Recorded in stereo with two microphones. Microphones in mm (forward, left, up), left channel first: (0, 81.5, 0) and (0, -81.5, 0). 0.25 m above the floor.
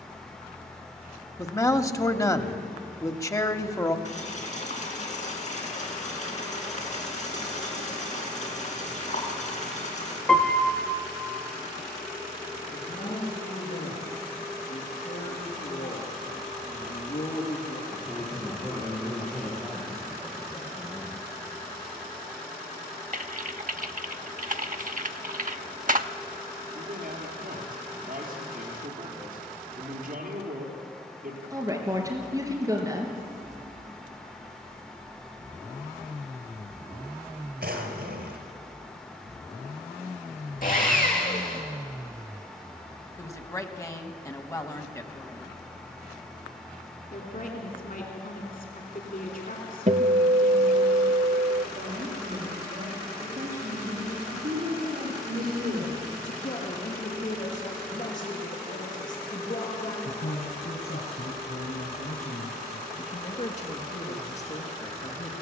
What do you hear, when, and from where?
1.4 s a man speaking: 20° left (ahead or behind), 1.1 m
4.0 s boiling: 45° left (ahead or behind), 3.5 m
10.3 s a piano: 5° left (ahead or behind), 1.4 m
12.7 s a man speaking: 50° left (ahead or behind), 5.5 m
17.9 s a man speaking: 5° left (ahead or behind), 6 m
23.1 s typing on a keyboard: 55° right (ahead or behind), 0.7 m
26.8 s a man speaking: 60° right (ahead or behind), 5 m
31.5 s a woman speaking: 20° right (ahead or behind), 3.5 m
37.6 s a drawer: 80° right, 3 m
40.6 s sawing: 55° left (ahead or behind), 4 m
43.2 s a woman speaking: 20° left (ahead or behind), 1.6 m
47.1 s a woman speaking: 60° left (ahead or behind), 3 m
49.9 s a guitar: 55° right (ahead or behind), 0.9 m
51.8 s a woman speaking: 55° right (ahead or behind), 7 m
54.3 s a woman speaking: 65° right (ahead or behind), 7 m
56.2 s a woman speaking: 50° left (ahead or behind), 7 m
60.0 s a man speaking: 65° left (ahead or behind), 3 m
63.0 s a man speaking: 45° left (ahead or behind), 3 m